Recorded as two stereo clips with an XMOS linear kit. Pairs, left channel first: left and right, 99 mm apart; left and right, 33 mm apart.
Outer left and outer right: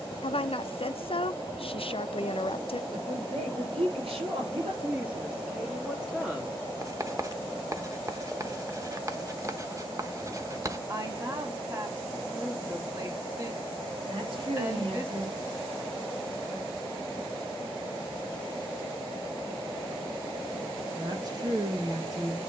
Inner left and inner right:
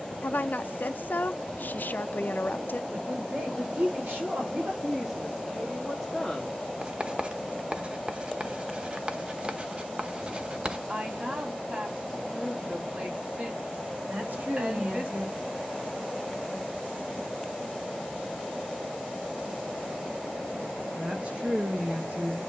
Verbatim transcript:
Have I not said so?" she sharply interrupted. "You did. You did. Shut up. You got useless, Katie. What's done?" I have passed through the place since. That's true. And this is... That's true, Nancy.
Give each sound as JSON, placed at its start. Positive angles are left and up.
{"t": 0.2, "sound": "a woman speaking", "side_deg": 70, "distance_m": 0.7}
{"t": 2.9, "sound": "a woman speaking", "side_deg": -70, "distance_m": 4.0}
{"t": 4.8, "sound": "a woman speaking", "side_deg": -10, "distance_m": 1.5}
{"t": 6.8, "sound": "writing", "side_deg": -35, "distance_m": 0.8}
{"t": 10.9, "sound": "a woman speaking", "side_deg": -35, "distance_m": 2.5}
{"t": 14.1, "sound": "a woman speaking", "side_deg": -60, "distance_m": 2.5}
{"t": 20.9, "sound": "a woman speaking", "side_deg": -40, "distance_m": 1.2}